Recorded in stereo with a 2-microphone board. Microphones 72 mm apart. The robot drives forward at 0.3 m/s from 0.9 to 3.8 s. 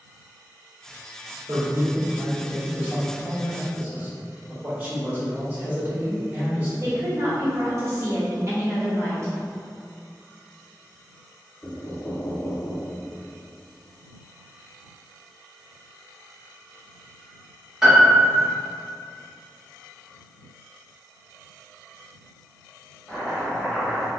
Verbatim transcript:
So do you think time should focus on the quiet practices of what she was at once hesitating and They discovering? could not be brought to see it in any other light.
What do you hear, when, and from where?
1.5 s a man speaking: 35° right (ahead or behind), 1.0 m; by 6.7 s 25° right (ahead or behind), 1.4 m
6.8 s a woman speaking: 45° right (ahead or behind), 1.1 m
11.6 s knocking: 25° left (ahead or behind), 0.6 m
17.8 s a piano: 10° right (ahead or behind), 1.1 m
23.1 s chopping: 15° left (ahead or behind), 1.9 m